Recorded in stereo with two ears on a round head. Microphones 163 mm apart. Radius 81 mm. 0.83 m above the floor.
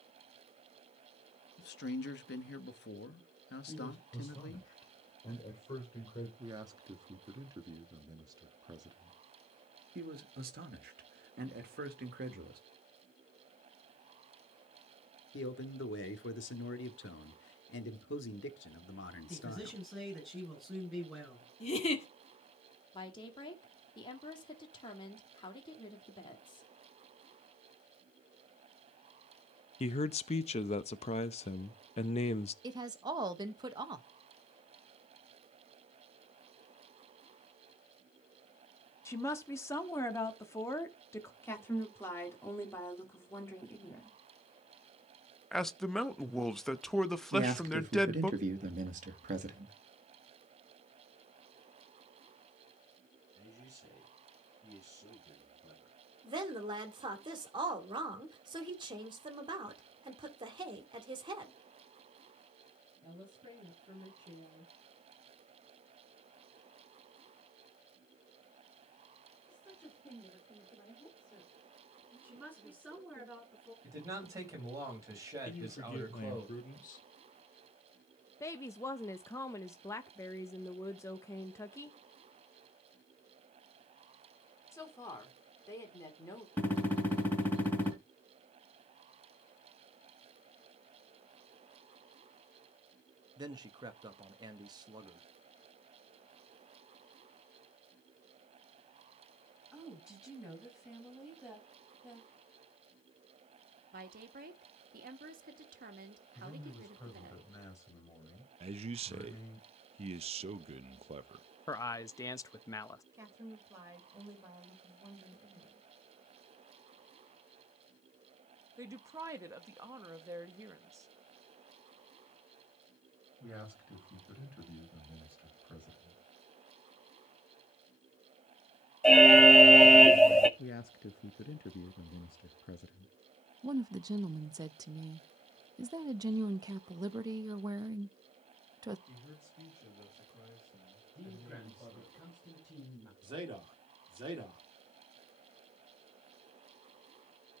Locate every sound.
1.6 s a man speaking: 60° left (ahead or behind), 1.1 m
3.7 s a man speaking: 25° left (ahead or behind), 3.5 m
6.4 s a man speaking: 20° right (ahead or behind), 1.1 m
9.9 s a man speaking: 55° right (ahead or behind), 1.6 m
15.3 s a man speaking: 70° left (ahead or behind), 1.5 m
19.3 s a man speaking: centre (ahead or behind), 8.5 m
21.6 s a giggle: 35° left (ahead or behind), 1.9 m
22.9 s a woman speaking: 25° left (ahead or behind), 1.8 m
29.8 s a man speaking: 35° left (ahead or behind), 0.7 m
32.6 s a woman speaking: 25° right (ahead or behind), 0.9 m
39.0 s a woman speaking: 15° left (ahead or behind), 1.2 m
41.4 s a woman speaking: 15° left (ahead or behind), 2.5 m
45.5 s a man speaking: centre (ahead or behind), 0.7 m
47.3 s a man speaking: 45° right (ahead or behind), 1.6 m
53.4 s a man speaking: 20° right (ahead or behind), 9.5 m
56.2 s a woman speaking: 25° right (ahead or behind), 1.9 m
63.0 s a woman speaking: 30° right (ahead or behind), 8 m
69.5 s a woman speaking: 10° left (ahead or behind), 2.5 m
72.2 s a woman speaking: 10° right (ahead or behind), 9.5 m
73.8 s a man speaking: 20° right (ahead or behind), 4 m
75.5 s a man speaking: 45° left (ahead or behind), 1.8 m
78.4 s a woman speaking: 15° left (ahead or behind), 0.6 m
84.7 s a woman speaking: 15° left (ahead or behind), 3 m
86.6 s a gunshot: 10° left (ahead or behind), 3 m
93.4 s a man speaking: 25° right (ahead or behind), 1.0 m
99.7 s a woman speaking: 5° right (ahead or behind), 5.5 m
103.9 s a woman speaking: 50° right (ahead or behind), 1.4 m
106.3 s a man speaking: 15° left (ahead or behind), 4.5 m
108.6 s a man speaking: 35° right (ahead or behind), 0.5 m
111.7 s a man speaking: 20° left (ahead or behind), 0.5 m
113.1 s a woman speaking: 15° right (ahead or behind), 3.5 m
118.8 s a woman speaking: 15° right (ahead or behind), 0.9 m
123.4 s a man speaking: 10° right (ahead or behind), 5 m
129.0 s an alarm: 5° left (ahead or behind), 0.7 m
130.6 s a man speaking: 55° left (ahead or behind), 0.6 m
133.6 s a woman speaking: 20° right (ahead or behind), 0.5 m
139.1 s a man speaking: 10° right (ahead or behind), 6.5 m
141.2 s a man speaking: centre (ahead or behind), 6.5 m
143.2 s a man speaking: 30° right (ahead or behind), 3 m